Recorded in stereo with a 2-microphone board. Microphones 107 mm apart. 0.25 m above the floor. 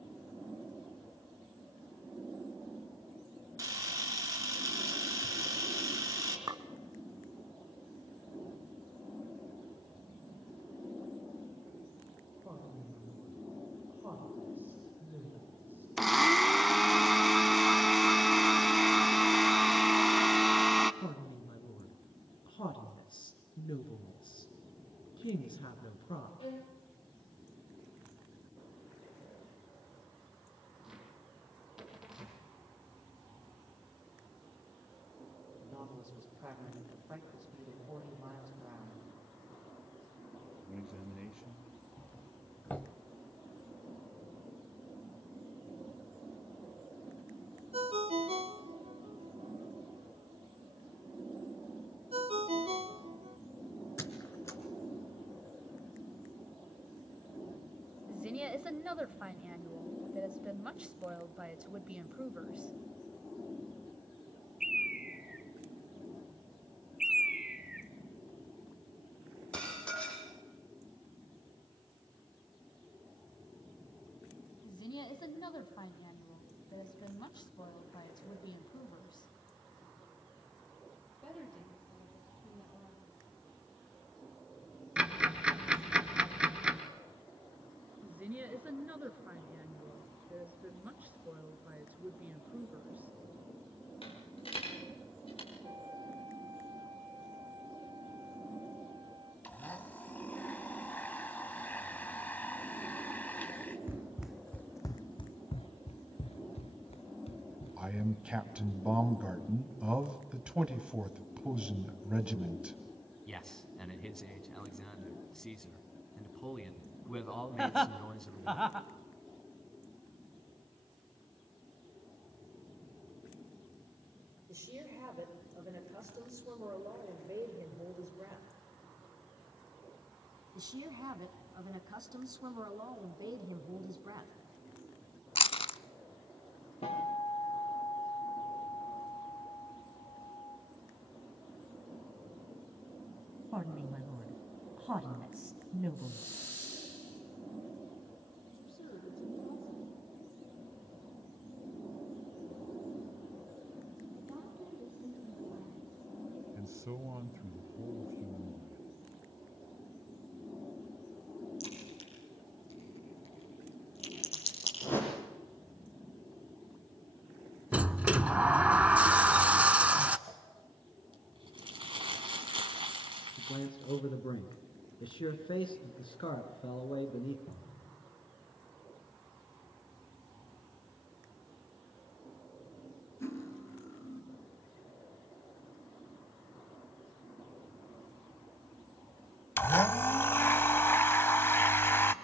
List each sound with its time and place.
3.6 s a camera shutter: 35° right (ahead or behind), 4.5 m
6.5 s a clink: 35° right (ahead or behind), 1.3 m
12.4 s a woman speaking: 20° right (ahead or behind), 10 m
16.0 s a blender: centre (ahead or behind), 0.8 m
21.0 s a woman speaking: 55° left (ahead or behind), 3.5 m
26.4 s a violin: 55° left (ahead or behind), 9.5 m
30.8 s a cupboard door: 5° right (ahead or behind), 7 m
35.6 s a man speaking: 15° right (ahead or behind), 7.5 m
40.7 s a man speaking: 5° right (ahead or behind), 3.5 m
42.0 s a doorbell: 15° left (ahead or behind), 1.3 m
47.7 s a ringtone: 75° right (ahead or behind), 1.4 m
54.0 s a squeak: 30° left (ahead or behind), 2.5 m
58.1 s a woman speaking: 10° right (ahead or behind), 0.9 m
64.6 s a bird: 5° right (ahead or behind), 1.1 m
69.5 s dishes clattering: 10° left (ahead or behind), 8 m
74.6 s a woman speaking: 45° left (ahead or behind), 2 m
81.2 s a woman speaking: 10° left (ahead or behind), 7.5 m
85.0 s ticking: 10° right (ahead or behind), 2.5 m
88.0 s a woman speaking: 15° right (ahead or behind), 3 m
94.0 s a dropped coin: 65° left (ahead or behind), 8 m
95.6 s a flute: 40° right (ahead or behind), 5 m
99.4 s a blender: 15° left (ahead or behind), 1.9 m
103.9 s running footsteps: 20° right (ahead or behind), 0.7 m; by 108.8 s 75° left (ahead or behind), 2.5 m
107.8 s a man speaking: 10° right (ahead or behind), 1.5 m
113.3 s a man speaking: 5° left (ahead or behind), 2.5 m
117.6 s laughter: 5° right (ahead or behind), 1.1 m
124.5 s a woman speaking: 30° right (ahead or behind), 7 m
130.6 s a woman speaking: 40° right (ahead or behind), 2.5 m
135.3 s chewing: 70° left (ahead or behind), 0.6 m
136.8 s a guitar: 75° left (ahead or behind), 9.5 m
143.5 s a woman speaking: 10° right (ahead or behind), 2 m
146.0 s a hiss: 20° left (ahead or behind), 10 m
148.5 s a woman speaking: 70° left (ahead or behind), 7.5 m
154.2 s a woman speaking: 15° right (ahead or behind), 6.5 m
156.6 s a man speaking: 30° right (ahead or behind), 1.1 m
161.6 s a crack: 85° left, 7.5 m
164.8 s a whoosh: 20° left (ahead or behind), 8.5 m
167.7 s a sliding door: 15° right (ahead or behind), 0.6 m
170.3 s crumpling: 55° right (ahead or behind), 2.5 m
173.4 s a man speaking: 55° left (ahead or behind), 3 m
177.5 s a cupboard door: 75° left (ahead or behind), 9.5 m
183.2 s cutlery clinking: 25° left (ahead or behind), 3 m
189.6 s a blender: 25° left (ahead or behind), 0.7 m